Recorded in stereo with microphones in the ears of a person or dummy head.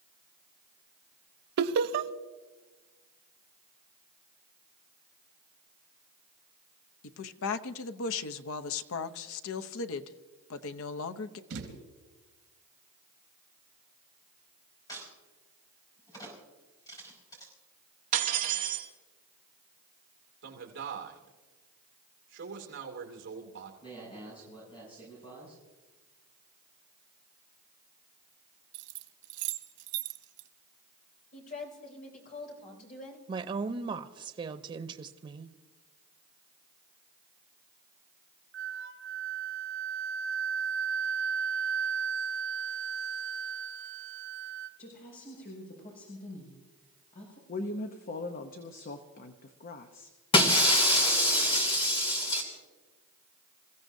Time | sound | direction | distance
1.6 | laughter | 60° right (ahead or behind) | 0.7 m
7.0 | a woman speaking | 85° left | 0.8 m
11.5 | a thud | 60° right (ahead or behind) | 3 m
14.9 | a crack | 20° left (ahead or behind) | 5 m
18.1 | cutlery clinking | 40° right (ahead or behind) | 2 m
20.4 | a man speaking | 70° right (ahead or behind) | 2.5 m
23.8 | a man speaking | 25° left (ahead or behind) | 7.5 m
28.7 | keys jangling | 55° right (ahead or behind) | 1.4 m
31.3 | a woman speaking | 45° left (ahead or behind) | 4 m
33.3 | a woman speaking | 30° right (ahead or behind) | 0.7 m
38.5 | a flute | 85° right | 0.9 m
44.8 | a woman speaking | 50° left (ahead or behind) | 5.5 m
47.5 | a woman speaking | 45° left (ahead or behind) | 0.8 m
50.3 | breaking glass | 25° left (ahead or behind) | 2 m